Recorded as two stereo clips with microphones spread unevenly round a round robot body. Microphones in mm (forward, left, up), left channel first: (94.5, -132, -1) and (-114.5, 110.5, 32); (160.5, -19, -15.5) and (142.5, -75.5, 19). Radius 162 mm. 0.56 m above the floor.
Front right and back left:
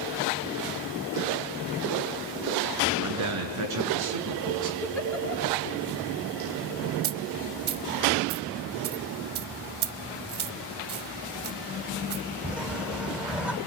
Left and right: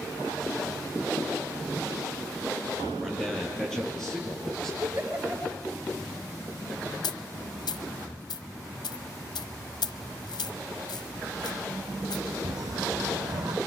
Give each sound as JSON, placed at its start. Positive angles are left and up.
{"t": 3.0, "sound": "a man speaking", "azimuth_deg": 165, "distance_m": 7.0}
{"t": 4.8, "sound": "a giggle", "azimuth_deg": -135, "distance_m": 6.0}
{"t": 7.0, "sound": "a dropped coin", "azimuth_deg": 70, "distance_m": 0.8}
{"t": 12.4, "sound": "a whoosh", "azimuth_deg": -140, "distance_m": 1.7}